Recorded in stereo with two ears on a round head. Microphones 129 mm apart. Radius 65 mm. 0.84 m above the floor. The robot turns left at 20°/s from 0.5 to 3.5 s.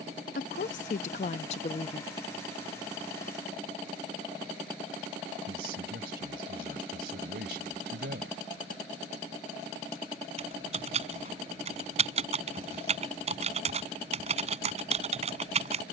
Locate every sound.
0.3 s a woman speaking: 70° left; by 2.1 s 40° left
5.5 s a man speaking: 85° right
10.4 s typing on a keyboard: 50° right (ahead or behind)